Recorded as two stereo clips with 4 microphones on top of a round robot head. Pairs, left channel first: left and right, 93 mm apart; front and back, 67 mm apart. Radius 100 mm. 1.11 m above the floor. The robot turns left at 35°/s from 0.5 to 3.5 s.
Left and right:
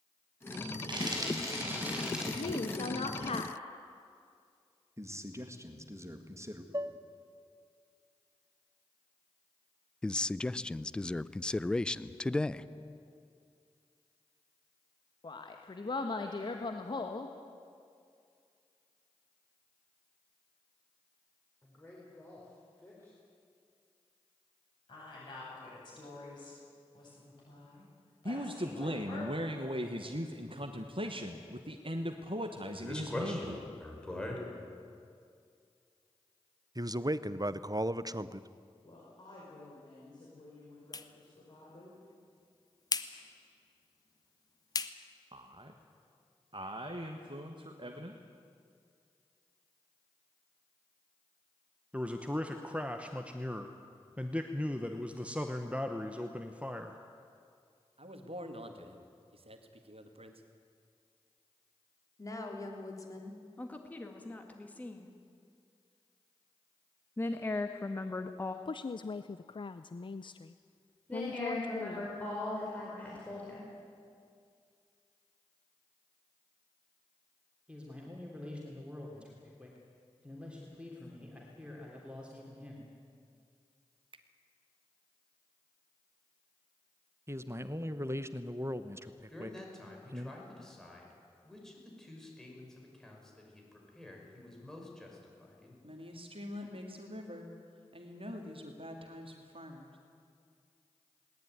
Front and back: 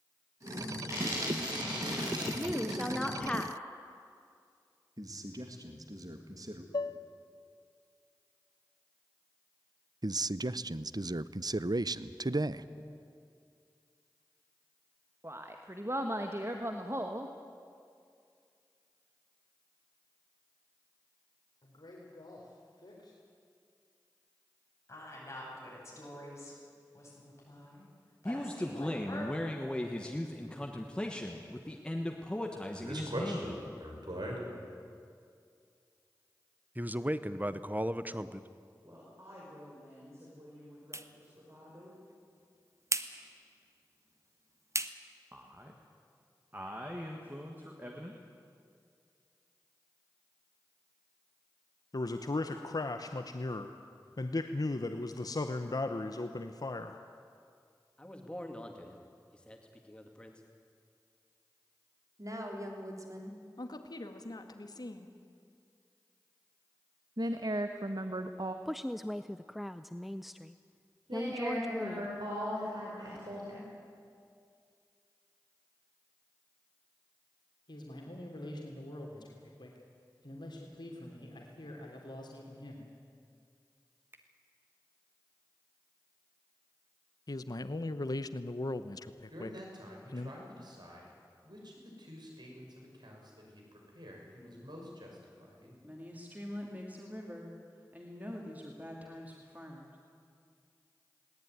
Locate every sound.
0.9 s frying: 130° right, 6.5 m; by 2.3 s 175° right, 6.5 m
2.4 s a woman speaking: 105° left, 1.5 m; by 3.5 s 70° left, 1.5 m
5.0 s a man speaking: 150° right, 1.8 m
6.7 s dishes clattering: 30° right, 0.6 m
10.0 s a man speaking: 170° left, 0.6 m
15.2 s a woman speaking: 130° left, 1.4 m
21.6 s a man speaking: 20° left, 4.5 m
24.9 s a woman speaking: 45° left, 9.5 m
28.2 s a man speaking: 80° right, 1.3 m
32.8 s a man speaking: 170° left, 6 m
36.8 s a man speaking: 125° right, 0.8 m
38.8 s a woman speaking: 130° left, 5.5 m
40.9 s a clap: 135° left, 1.2 m
45.3 s a man speaking: 115° right, 1.6 m
51.9 s a man speaking: 15° right, 1.0 m
58.0 s a man speaking: 80° right, 2 m
62.2 s a woman speaking: 145° left, 3.5 m
63.6 s a woman speaking: 15° left, 2 m
67.2 s a woman speaking: 155° left, 1.0 m
68.7 s a woman speaking: 90° left, 0.6 m
71.1 s a woman speaking: 165° left, 5 m
77.7 s a man speaking: 10° right, 3 m
84.1 s a finger snap: 120° right, 1.2 m
87.3 s a man speaking: 25° right, 0.9 m
89.3 s a man speaking: 175° left, 6 m
95.8 s a woman speaking: 110° right, 2.5 m